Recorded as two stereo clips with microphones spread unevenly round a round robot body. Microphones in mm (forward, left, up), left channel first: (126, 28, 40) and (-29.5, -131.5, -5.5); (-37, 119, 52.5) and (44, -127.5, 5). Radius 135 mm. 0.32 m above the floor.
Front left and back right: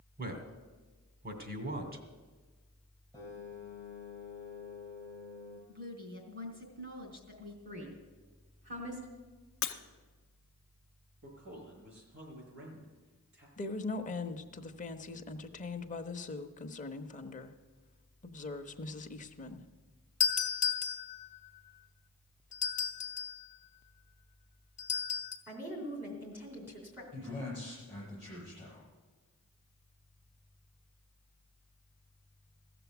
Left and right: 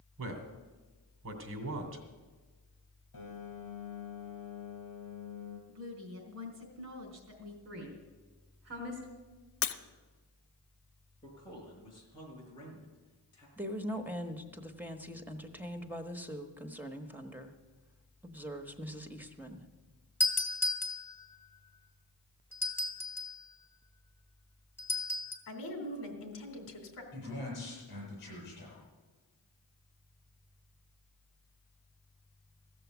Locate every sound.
0.2 s a man speaking: 95° right, 2 m
3.1 s a piano: 145° left, 4 m
5.7 s a woman speaking: 105° right, 4 m
7.7 s a woman speaking: 110° right, 3 m
9.6 s breaking glass: 85° left, 0.8 m
11.2 s a man speaking: 175° right, 4.5 m
13.6 s a woman speaking: 5° right, 1.0 m
20.2 s a doorbell: 15° left, 1.4 m
25.5 s a woman speaking: 150° left, 3 m
27.1 s a man speaking: 160° left, 8.5 m